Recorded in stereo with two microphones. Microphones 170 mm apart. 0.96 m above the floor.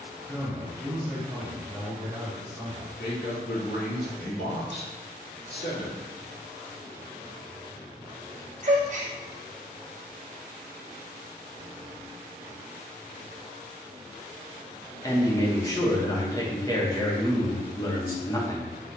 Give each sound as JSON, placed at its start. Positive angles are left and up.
{"t": 0.3, "sound": "a man speaking", "side_deg": -20, "distance_m": 1.8}
{"t": 3.0, "sound": "a man speaking", "side_deg": 80, "distance_m": 1.5}
{"t": 8.6, "sound": "a gasp", "side_deg": -50, "distance_m": 0.6}
{"t": 15.0, "sound": "a man speaking", "side_deg": 20, "distance_m": 1.0}